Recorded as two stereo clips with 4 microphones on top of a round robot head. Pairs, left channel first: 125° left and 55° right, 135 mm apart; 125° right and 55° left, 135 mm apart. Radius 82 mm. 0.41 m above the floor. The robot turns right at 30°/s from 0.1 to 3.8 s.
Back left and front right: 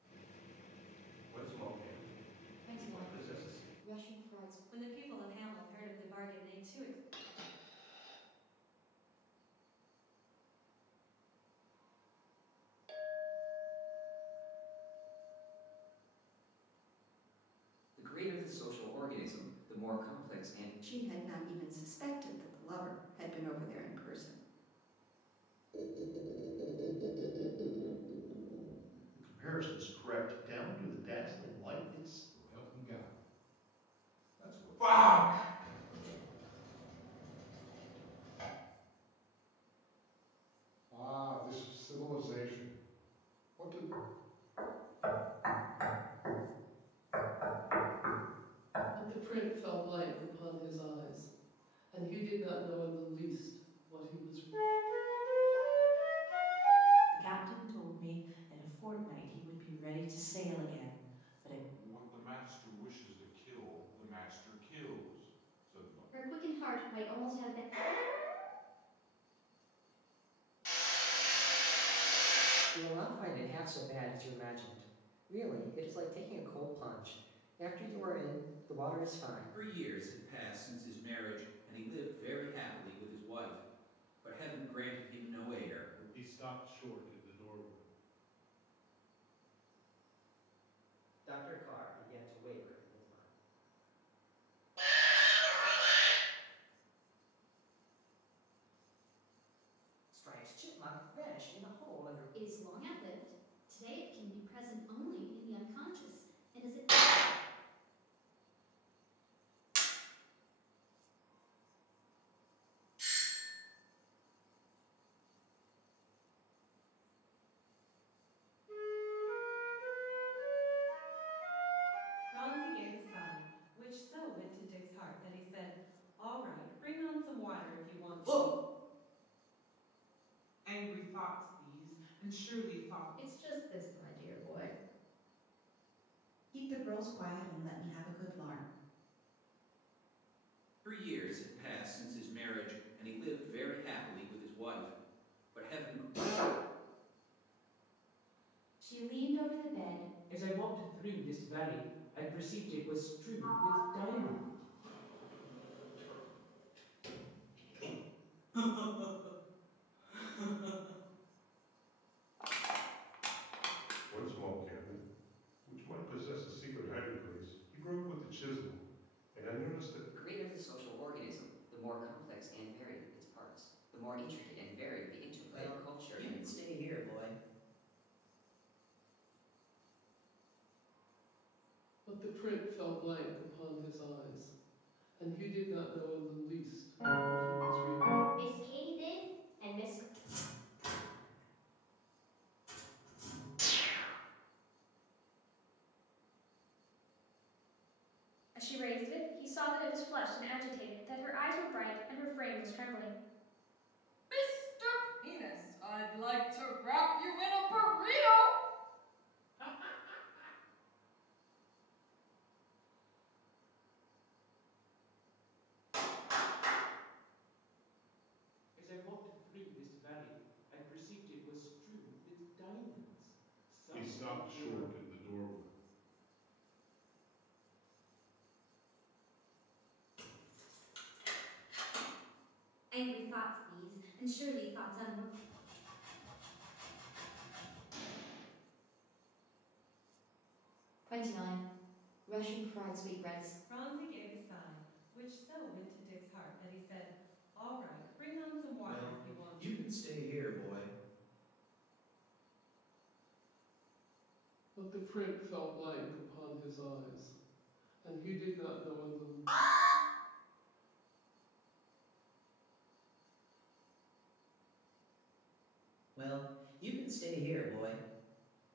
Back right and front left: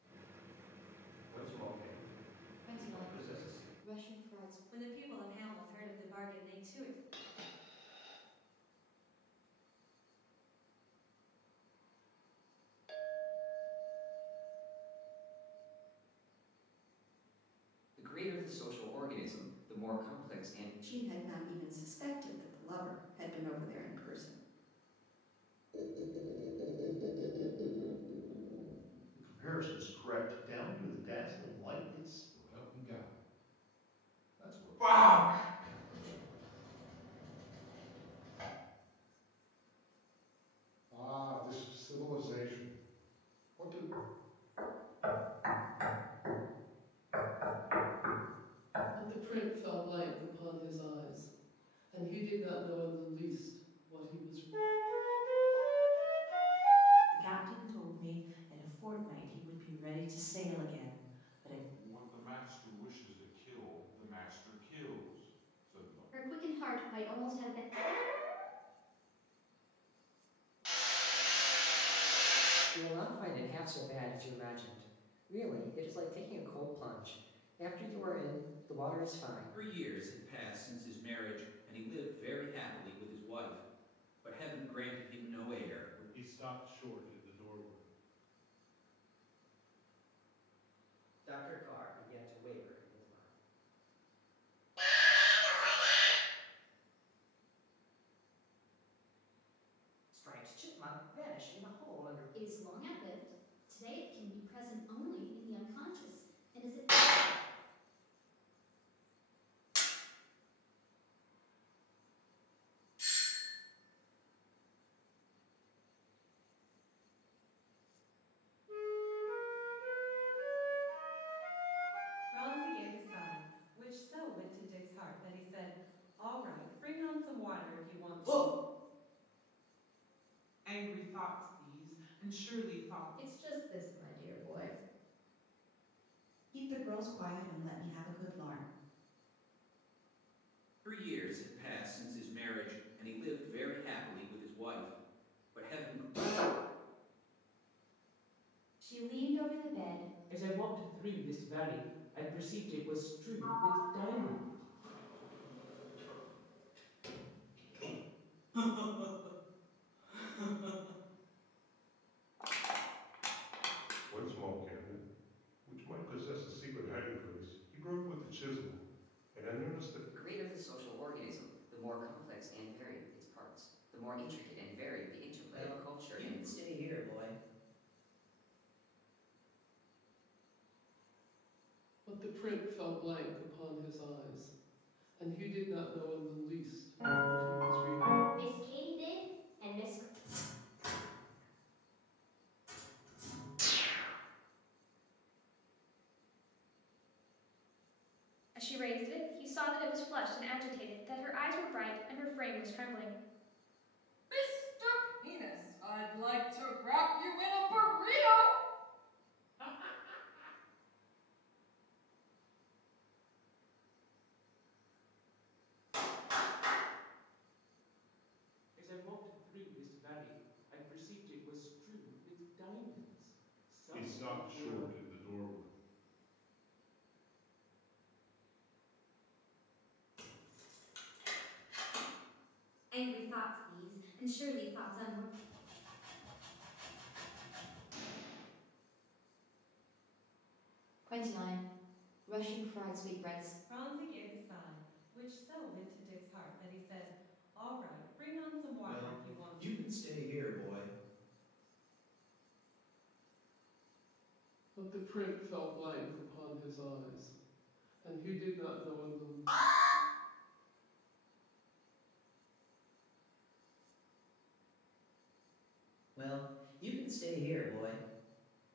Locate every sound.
1.3 s a man speaking: 5° left, 1.3 m; by 3.6 s 75° left, 1.3 m
2.6 s a woman speaking: 120° left, 1.2 m; by 4.6 s 155° left, 1.2 m
4.7 s a woman speaking: 15° left, 1.1 m
7.1 s a dropped coin: 125° left, 0.9 m
12.9 s a clink: 40° right, 0.5 m
18.0 s a man speaking: 160° left, 1.0 m
20.8 s a woman speaking: 30° left, 0.8 m
25.7 s a squeak: 5° right, 0.7 m
29.1 s a man speaking: 135° right, 1.1 m
32.3 s a man speaking: 150° left, 1.5 m
34.8 s a shout: 90° left, 1.5 m
40.9 s a man speaking: 15° left, 1.0 m
43.9 s knocking: 55° left, 1.0 m
48.9 s a woman speaking: 45° left, 1.8 m
54.5 s a flute: 30° left, 1.6 m
57.1 s a woman speaking: 80° left, 0.9 m
61.7 s a man speaking: 15° left, 1.4 m
66.1 s a woman speaking: 150° left, 1.3 m
67.7 s a squeak: 80° left, 1.2 m
70.7 s hammering: 135° left, 1.1 m
72.7 s a man speaking: 90° right, 0.7 m
79.5 s a man speaking: 55° right, 1.0 m
86.1 s a man speaking: 80° left, 1.8 m
91.3 s a man speaking: 90° left, 1.7 m
94.8 s a shout: 45° right, 0.8 m
100.1 s a man speaking: 20° right, 1.2 m
102.3 s a woman speaking: 85° right, 1.5 m
106.9 s crushing: 20° right, 0.6 m
109.8 s a camera shutter: 70° right, 0.6 m
113.0 s a doorbell: 145° right, 1.2 m
118.7 s a flute: 45° left, 1.3 m
122.3 s a woman speaking: 65° left, 1.6 m
128.3 s a shout: 145° right, 1.3 m
130.7 s a woman speaking: 120° left, 1.4 m
133.2 s a woman speaking: 90° left, 2.0 m
136.5 s a woman speaking: 40° left, 1.7 m
140.8 s a man speaking: 20° left, 0.9 m
146.2 s a drill: 155° left, 0.8 m
148.8 s a woman speaking: 65° left, 1.6 m
150.3 s a woman speaking: 115° left, 1.1 m
153.4 s a sliding door: 160° left, 1.5 m
158.5 s laughter: 70° left, 0.9 m
162.4 s crushing: 165° right, 0.6 m
164.1 s a man speaking: 120° left, 1.5 m
170.1 s a man speaking: 100° left, 1.0 m
175.5 s a man speaking: 65° left, 1.8 m
182.1 s a woman speaking: 145° left, 1.4 m
187.0 s a piano: 75° left, 0.9 m
188.3 s a woman speaking: 95° left, 1.6 m
190.1 s a cupboard door: 115° left, 1.5 m
193.6 s a whoosh: 40° left, 0.9 m
198.6 s a woman speaking: 150° left, 0.8 m
204.3 s a shout: 45° left, 0.8 m
209.6 s laughter: 165° left, 1.4 m
215.9 s a clap: 5° left, 1.2 m
218.8 s a woman speaking: 110° left, 1.2 m
223.9 s a man speaking: 170° right, 0.8 m
230.2 s keys jangling: 170° left, 1.0 m
232.9 s a woman speaking: 70° right, 1.0 m
235.3 s sawing: 120° left, 1.4 m
237.9 s a pop: 65° left, 1.0 m
241.1 s a woman speaking: 70° left, 1.3 m
243.7 s a woman speaking: 100° left, 1.8 m
248.9 s a man speaking: 25° left, 1.2 m
254.8 s a woman speaking: 170° left, 1.5 m
259.5 s an alarm: 175° right, 0.8 m
266.2 s a man speaking: 80° right, 0.9 m